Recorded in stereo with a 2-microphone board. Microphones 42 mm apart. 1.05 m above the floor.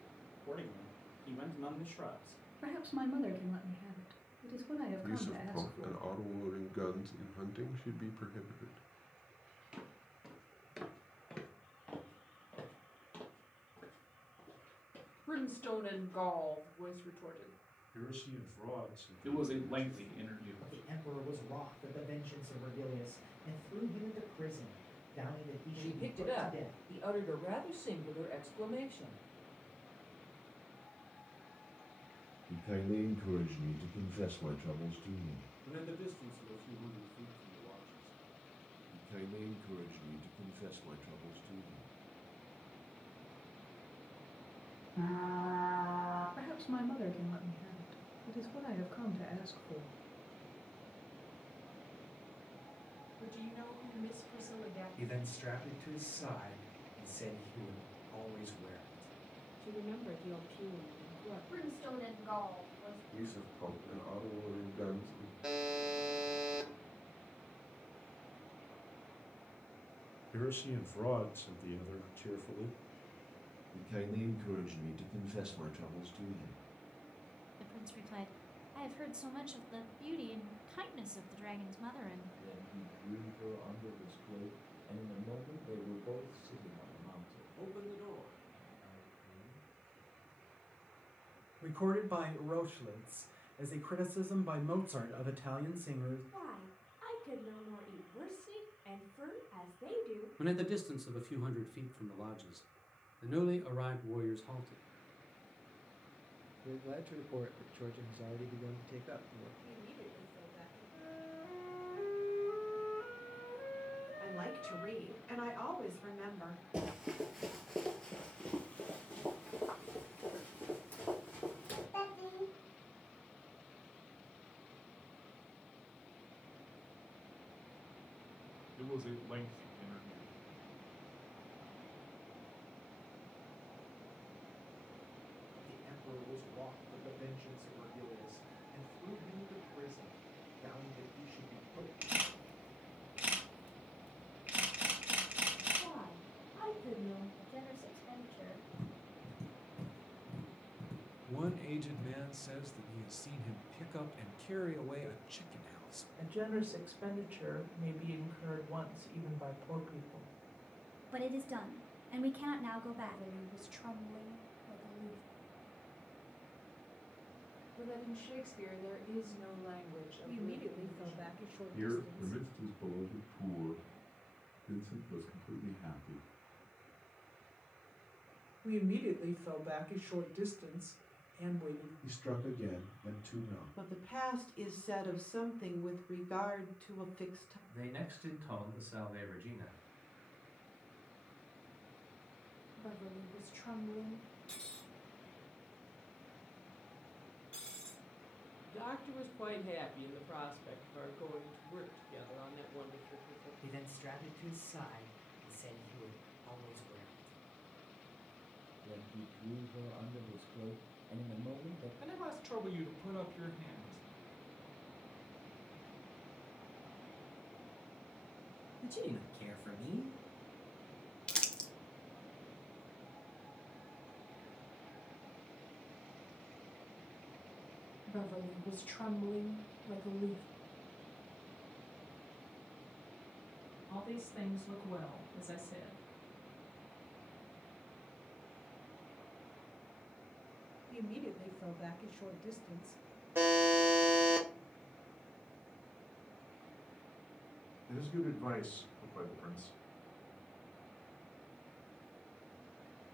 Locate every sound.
0.5 s a man speaking: 45° left (ahead or behind), 1.9 m
2.6 s a woman speaking: 35° right (ahead or behind), 1.0 m
5.0 s a man speaking: 20° left (ahead or behind), 0.6 m
9.7 s footsteps: 20° right (ahead or behind), 1.1 m; by 16.2 s 45° left (ahead or behind), 3.5 m
15.3 s a woman speaking: 55° left (ahead or behind), 1.0 m
17.9 s a man speaking: 25° left (ahead or behind), 2.5 m
19.2 s a man speaking: 25° right (ahead or behind), 1.5 m
20.6 s a man speaking: 45° left (ahead or behind), 2.5 m
25.8 s a woman speaking: 55° left (ahead or behind), 3.5 m
32.5 s a man speaking: 55° left (ahead or behind), 3 m
35.6 s a man speaking: 75° left (ahead or behind), 3.5 m
38.9 s a man speaking: 55° right (ahead or behind), 0.7 m
45.0 s frying: 65° left (ahead or behind), 3 m
46.4 s a woman speaking: 30° left (ahead or behind), 0.8 m
53.2 s a woman speaking: 45° left (ahead or behind), 2 m
55.0 s a man speaking: 45° left (ahead or behind), 1.7 m
59.6 s a woman speaking: 50° left (ahead or behind), 2.0 m
61.5 s a woman speaking: 30° left (ahead or behind), 2 m
63.1 s a man speaking: 55° left (ahead or behind), 2.5 m
65.4 s a buzzer: 15° right (ahead or behind), 0.8 m
70.3 s a man speaking: 65° left (ahead or behind), 0.7 m
73.7 s a man speaking: 20° right (ahead or behind), 0.8 m
77.6 s a woman speaking: 20° right (ahead or behind), 0.5 m
82.4 s a man speaking: 30° right (ahead or behind), 0.8 m
87.6 s a man speaking: 55° left (ahead or behind), 2.5 m
91.6 s a man speaking: 50° right (ahead or behind), 1.0 m
96.3 s a woman speaking: 25° left (ahead or behind), 1.4 m
100.4 s a man speaking: 5° right (ahead or behind), 0.8 m
106.6 s a man speaking: 35° right (ahead or behind), 0.5 m
109.6 s a woman speaking: 10° left (ahead or behind), 1.6 m
110.9 s a flute: 75° left (ahead or behind), 2 m
114.2 s a woman speaking: 25° left (ahead or behind), 2 m
116.7 s running footsteps: 20° right (ahead or behind), 1.2 m; by 121.8 s 45° left (ahead or behind), 3.5 m
121.9 s a child speaking: 80° left, 3 m
128.8 s a man speaking: 25° right (ahead or behind), 0.8 m
135.6 s a man speaking: 35° right (ahead or behind), 1.1 m
142.0 s a camera shutter: 40° right (ahead or behind), 1.1 m
145.8 s a woman speaking: 45° left (ahead or behind), 1.4 m
147.4 s a woman speaking: 40° left (ahead or behind), 2 m
148.7 s tapping: 20° left (ahead or behind), 1.9 m
151.3 s a man speaking: 10° left (ahead or behind), 0.5 m
156.2 s a woman speaking: 40° right (ahead or behind), 1.3 m
161.1 s a woman speaking: 45° right (ahead or behind), 0.6 m
162.9 s a woman speaking: 10° right (ahead or behind), 0.9 m
167.8 s a woman speaking: 30° left (ahead or behind), 2.5 m
170.2 s a woman speaking: 30° right (ahead or behind), 0.8 m
171.7 s a man speaking: 50° left (ahead or behind), 3 m
178.6 s a woman speaking: 60° right (ahead or behind), 1.4 m
182.0 s a man speaking: 40° left (ahead or behind), 2.5 m
183.8 s a woman speaking: 30° left (ahead or behind), 1.1 m
187.7 s a man speaking: 50° right (ahead or behind), 1.7 m
192.8 s a woman speaking: 70° left (ahead or behind), 0.9 m
194.5 s cutlery clinking: 25° left (ahead or behind), 1.4 m
198.7 s a woman speaking: 55° left (ahead or behind), 1.0 m
203.6 s a man speaking: 55° left (ahead or behind), 1.2 m
208.8 s a man speaking: 50° right (ahead or behind), 0.6 m
212.0 s a man speaking: 10° right (ahead or behind), 1.3 m
218.8 s a man speaking: 75° left (ahead or behind), 3 m
221.3 s crumpling: 25° left (ahead or behind), 0.6 m
228.1 s a woman speaking: 45° left (ahead or behind), 1.4 m
233.9 s a woman speaking: 60° left (ahead or behind), 3.5 m
240.9 s a woman speaking: 20° left (ahead or behind), 0.8 m
243.3 s a buzzer: 55° right (ahead or behind), 1.0 m
247.9 s a man speaking: 30° left (ahead or behind), 1.6 m